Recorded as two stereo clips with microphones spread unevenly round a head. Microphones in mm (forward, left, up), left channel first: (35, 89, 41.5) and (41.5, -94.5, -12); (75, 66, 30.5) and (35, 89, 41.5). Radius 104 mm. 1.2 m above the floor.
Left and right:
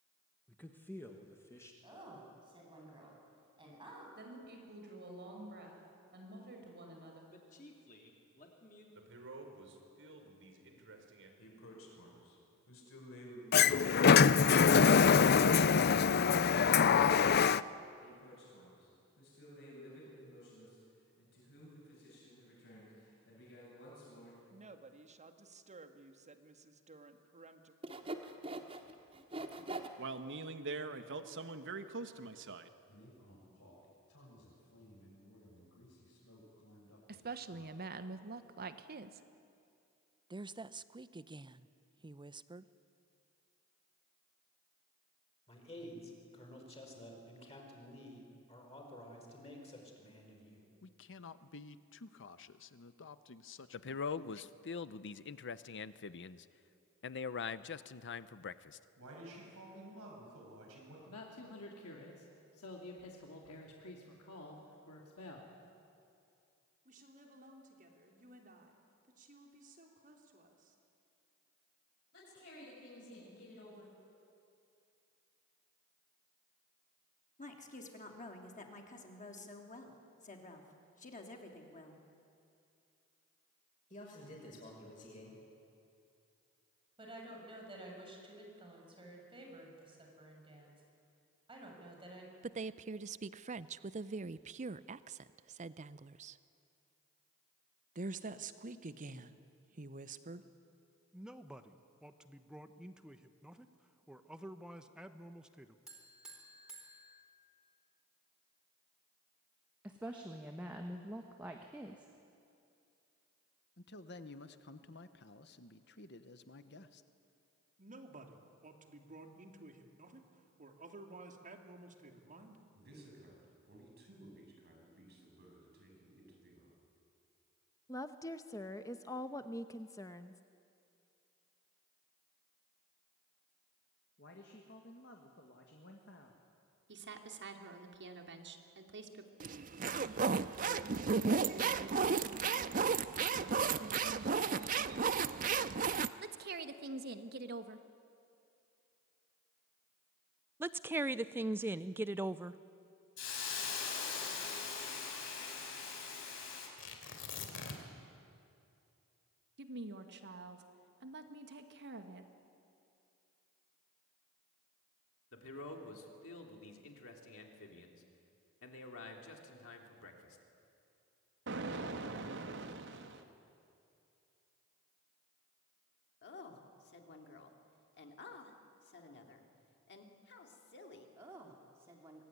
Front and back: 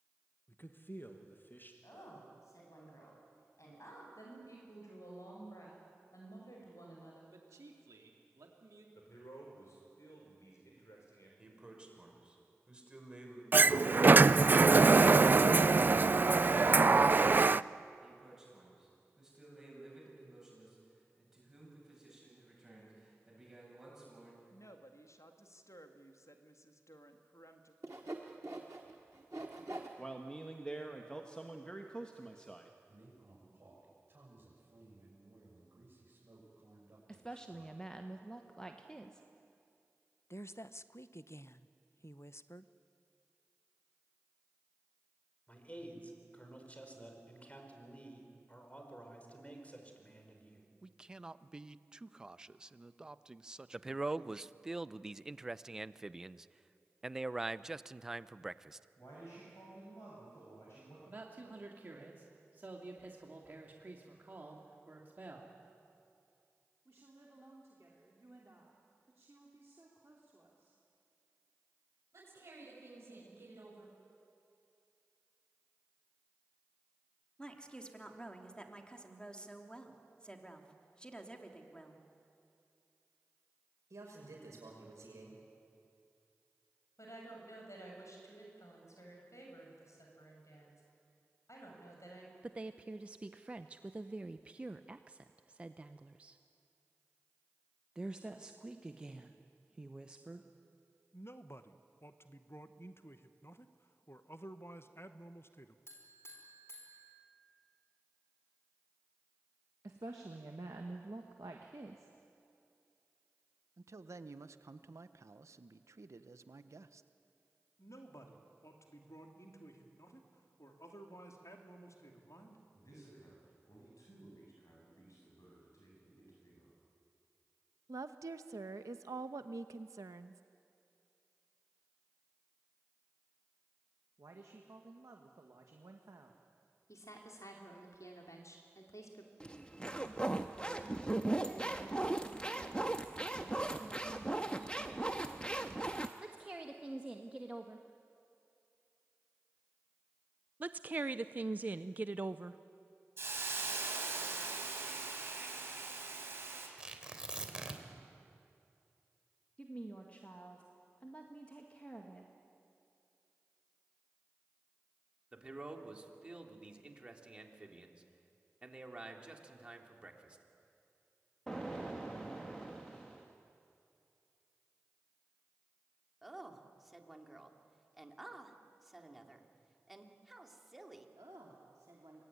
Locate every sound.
0.5 s a man speaking: 5° left, 1.3 m; by 1.7 s 15° left, 2.0 m
1.8 s a woman speaking: 20° right, 9 m
4.2 s a woman speaking: 55° right, 7 m
7.3 s a man speaking: 150° left, 3.5 m
8.9 s a man speaking: 75° right, 4.5 m
11.4 s a man speaking: 85° left, 6.5 m
13.5 s a sliding door: 105° left, 0.6 m
18.0 s a man speaking: 75° left, 9 m
24.5 s a woman speaking: 35° right, 1.9 m
27.8 s sawing: 160° right, 1.3 m
30.0 s a man speaking: 110° right, 1.3 m
32.9 s a man speaking: 115° left, 7 m
37.1 s a woman speaking: 105° right, 1.3 m
40.3 s a woman speaking: 25° right, 0.8 m
45.5 s a man speaking: 35° left, 5.5 m
50.8 s a man speaking: 75° left, 1.0 m
53.7 s a man speaking: 65° left, 0.9 m
59.0 s a man speaking: 95° right, 6 m
61.1 s a man speaking: 100° left, 2.5 m
66.8 s a woman speaking: 140° right, 3 m
72.1 s a woman speaking: 135° left, 6.5 m
77.4 s a woman speaking: 40° left, 3.5 m
83.9 s a man speaking: 150° left, 6 m
87.0 s a woman speaking: 25° right, 6.5 m
92.4 s a woman speaking: 130° right, 0.5 m
98.0 s a woman speaking: 125° right, 1.0 m
101.1 s a man speaking: 5° right, 1.1 m
105.9 s a buzzer: straight ahead, 4.5 m
109.8 s a woman speaking: 170° right, 1.3 m
113.8 s a man speaking: 135° left, 1.1 m
117.8 s a man speaking: 40° right, 3 m
122.8 s a man speaking: 55° right, 8 m
127.9 s a woman speaking: 165° left, 0.8 m
134.2 s a man speaking: 135° left, 1.9 m
136.9 s a woman speaking: 65° right, 2.5 m
139.4 s a zipper: 120° right, 0.6 m
146.2 s a woman speaking: 130° right, 1.3 m
150.6 s a woman speaking: 145° right, 0.5 m
153.2 s a hiss: 125° left, 5 m
156.8 s tearing paper: 80° left, 3 m
159.6 s a woman speaking: 100° right, 2 m
165.3 s a man speaking: 85° left, 3.5 m
171.5 s an explosion: 115° right, 1.7 m
176.2 s a woman speaking: 65° left, 3 m
181.2 s a woman speaking: 165° right, 3 m